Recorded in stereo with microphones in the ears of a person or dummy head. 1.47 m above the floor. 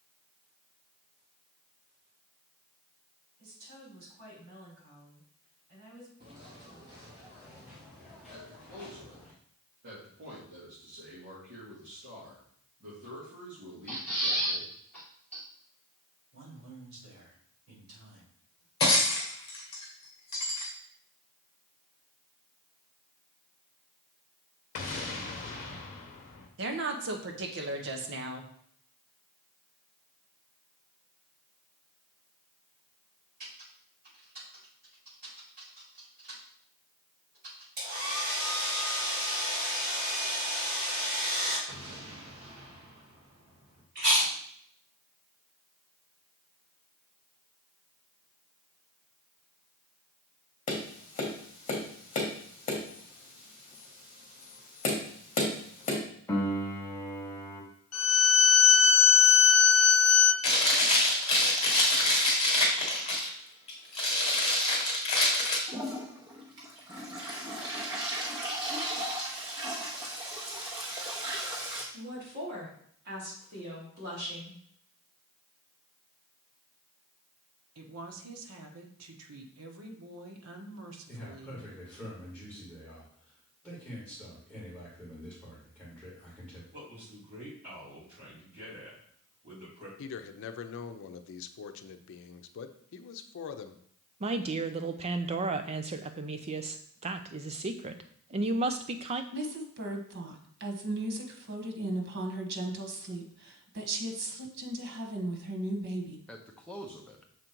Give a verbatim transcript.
His tone was quite melancholy, and I was Also, at the point, that is to say, marked here with a star, the Thurifers will leave the chapel. One learns there in time. They're not so particular just now. What for? Asked Theo, blushing. It was his habit to treat every boy unmercifully. Yeah, perfectly firm and juicy they are. They can't stomach any like them in this part of the country, I can tell you. What was the great owl trying to get at when the prep... Peter had never known one of these fortunate beings, but he was for them. My dear little Pandora, answered Epimetheus, that is a secret, and you must be kind. Missus Bird thought, as the music floated in upon her gentle sleep, that she had slipped into heaven with her new baby. At the close of it,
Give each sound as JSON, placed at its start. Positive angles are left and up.
{"t": 3.4, "sound": "a woman speaking", "side_deg": -75, "distance_m": 4.5}
{"t": 6.2, "sound": "footsteps", "side_deg": -25, "distance_m": 1.6}
{"t": 8.3, "sound": "a man speaking", "side_deg": -50, "distance_m": 2.5}
{"t": 13.9, "sound": "a squeak", "side_deg": 5, "distance_m": 2.0}
{"t": 16.3, "sound": "a man speaking", "side_deg": -70, "distance_m": 4.0}
{"t": 18.8, "sound": "breaking glass", "side_deg": 25, "distance_m": 1.8}
{"t": 24.8, "sound": "an explosion", "side_deg": 40, "distance_m": 1.1}
{"t": 26.6, "sound": "a woman speaking", "side_deg": -60, "distance_m": 1.0}
{"t": 33.4, "sound": "typing on a keyboard", "side_deg": -45, "distance_m": 4.5}
{"t": 37.8, "sound": "a hair dryer", "side_deg": -50, "distance_m": 3.0}
{"t": 41.7, "sound": "an explosion", "side_deg": -30, "distance_m": 2.0}
{"t": 44.0, "sound": "chewing", "side_deg": -55, "distance_m": 3.0}
{"t": 50.7, "sound": "tapping", "side_deg": 35, "distance_m": 1.8}
{"t": 56.3, "sound": "a piano", "side_deg": 10, "distance_m": 1.0}
{"t": 57.9, "sound": "a violin", "side_deg": 80, "distance_m": 0.8}
{"t": 60.4, "sound": "chewing", "side_deg": 30, "distance_m": 1.7}
{"t": 65.7, "sound": "a toilet flushing", "side_deg": -20, "distance_m": 0.8}
{"t": 71.9, "sound": "a woman speaking", "side_deg": -50, "distance_m": 3.0}
{"t": 77.8, "sound": "a woman speaking", "side_deg": -85, "distance_m": 1.2}
{"t": 81.1, "sound": "a man speaking", "side_deg": 5, "distance_m": 2.5}
{"t": 86.7, "sound": "a man speaking", "side_deg": -35, "distance_m": 4.0}
{"t": 90.0, "sound": "a man speaking", "side_deg": 70, "distance_m": 0.6}
{"t": 94.2, "sound": "a woman speaking", "side_deg": -30, "distance_m": 0.5}
{"t": 99.3, "sound": "a woman speaking", "side_deg": -65, "distance_m": 1.4}
{"t": 106.3, "sound": "a man speaking", "side_deg": 5, "distance_m": 0.9}